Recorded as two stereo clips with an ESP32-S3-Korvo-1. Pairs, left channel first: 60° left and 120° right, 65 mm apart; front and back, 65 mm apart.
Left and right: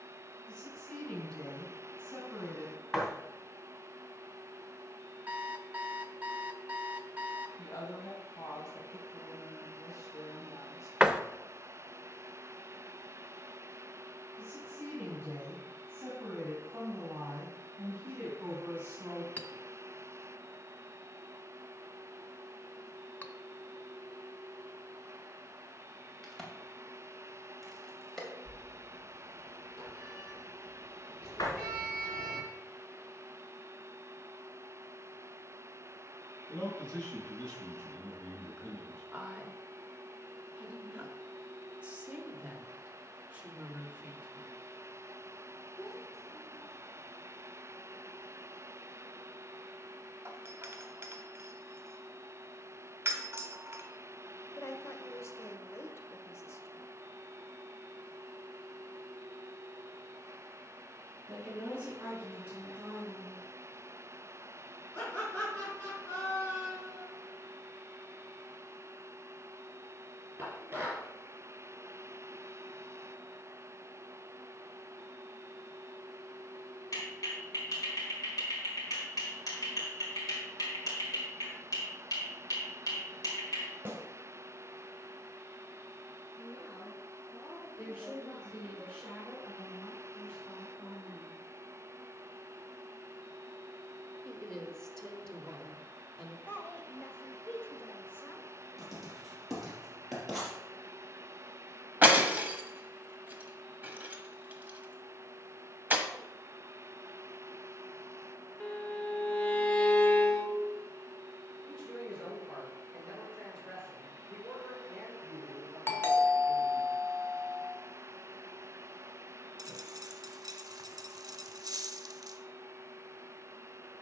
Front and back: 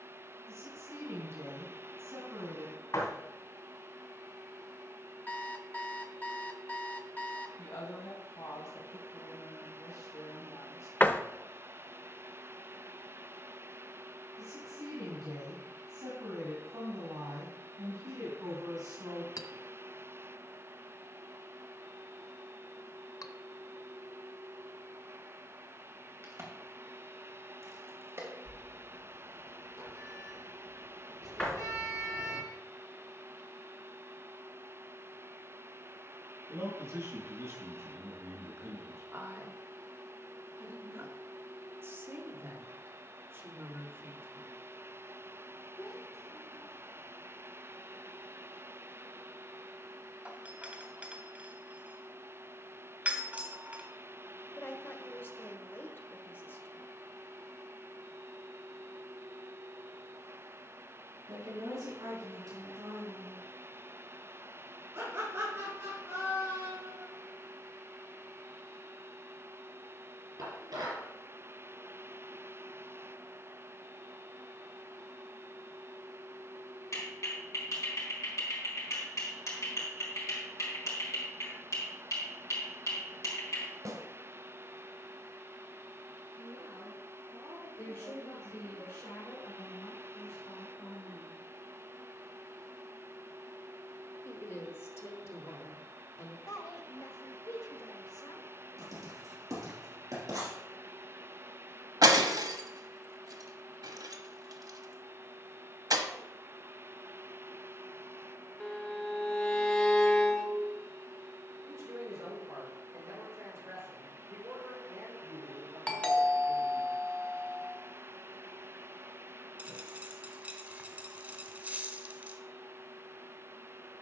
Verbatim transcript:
The succeeding day separated The other had paused at the corner and was staring down the street. The succeeding day separated from the lie and heated over a struggle. In opposition to this reasoning of the Independent, I... I did not say that, she murmured faintly. What did I... But I thought you were staying late with Missus Stark. Like a noisy argument in the drawing room. There should not be the shadow of a mark or spot on a map. It is ten to one. And if that ain't enough for you today, son. Each doing his own part and never transgressing, the order and unity of the whole will be met.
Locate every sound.
0.5 s a woman speaking: 135° left, 4 m
2.9 s a door slam: 30° right, 2.5 m
5.3 s an alarm clock: 55° right, 0.8 m
7.6 s a woman speaking: 30° left, 2.5 m
11.0 s a door slam: 50° right, 0.7 m
14.4 s a woman speaking: 175° right, 3 m
19.4 s a clink: straight ahead, 0.8 m
26.2 s a crack: 145° left, 2.5 m
28.4 s a sliding door: 155° left, 6 m
31.4 s a door slam: 75° left, 3 m
36.5 s a man speaking: 140° left, 4.5 m
39.1 s a woman speaking: 175° right, 1.6 m
45.8 s a child speaking: 30° left, 2 m
50.2 s a doorbell: 125° right, 1.4 m
54.6 s a woman speaking: 45° left, 1.2 m
61.3 s a woman speaking: 170° left, 5.5 m
64.9 s laughter: 135° left, 4.5 m
70.4 s dishes clattering: 175° right, 4 m
76.9 s a clap: 35° left, 3.5 m
83.8 s a snare drum: 170° right, 2 m
86.4 s a woman speaking: 140° left, 6 m
87.8 s a woman speaking: 15° right, 2 m
94.2 s a woman speaking: 20° right, 1.6 m
96.5 s a woman speaking: 5° left, 1.5 m
98.8 s writing: 150° left, 3.5 m
102.0 s breaking glass: straight behind, 1.1 m
108.6 s a violin: 50° left, 1.0 m
111.6 s a man speaking: 140° left, 5 m
115.9 s a doorbell: 60° left, 1.4 m
119.6 s a dropped coin: 110° right, 0.8 m